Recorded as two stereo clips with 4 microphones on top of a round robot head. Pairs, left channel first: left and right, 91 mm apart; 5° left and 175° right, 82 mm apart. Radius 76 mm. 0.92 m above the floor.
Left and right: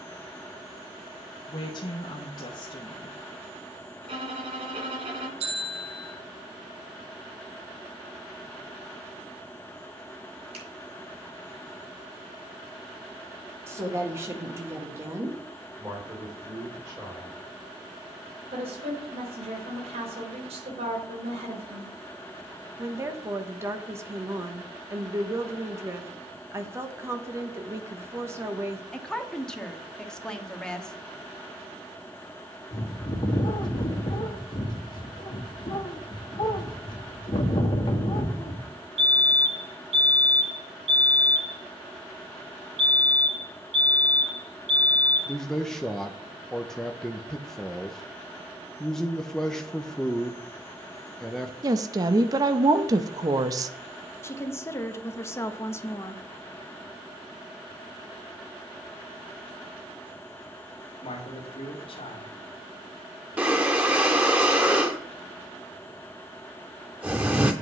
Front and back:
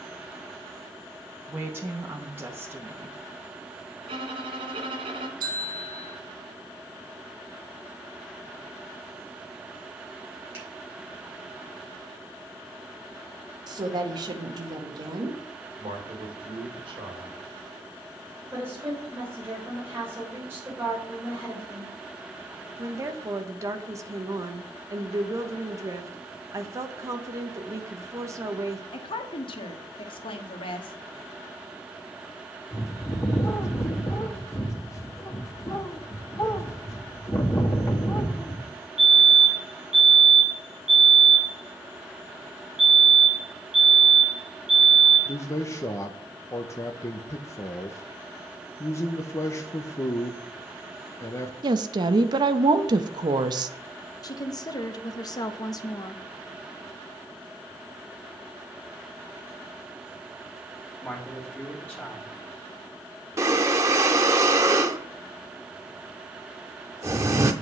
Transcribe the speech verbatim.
Waiting on Destiny. So that he shouldn't do that again? Martha withdrew the child. But a swift messenger from the castle reached the guard room ahead of him. When therefore the darkness came on, and the bewildering drift, I felt confident that we could force our way. A carpenter, exclaimed the rest. These they shot or trapped in pitfalls, using the flesh for food, and after... Yes, Daddy, but I won't, of course. She considered with herself once more. Martha withdrew with the child.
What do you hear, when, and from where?
1.5 s a woman speaking: 125° left, 1.1 m
4.0 s a violin: 135° right, 2.5 m
5.4 s a bell: 115° right, 4.5 m
10.5 s a finger snap: 105° right, 6 m
13.7 s a woman speaking: 150° right, 1.8 m
15.8 s a man speaking: 150° right, 3.5 m
18.5 s a woman speaking: 105° right, 4 m
22.8 s a woman speaking: 140° right, 1.1 m
28.9 s a woman speaking: 10° left, 1.4 m
32.7 s a bird: 60° left, 1.9 m
39.0 s a fire alarm: 90° right, 3.5 m
45.3 s a man speaking: 10° left, 0.8 m
51.6 s a woman speaking: 140° right, 0.7 m
54.2 s a woman speaking: 35° left, 1.2 m
61.0 s a man speaking: 75° left, 2.5 m
63.4 s breathing: 160° right, 0.5 m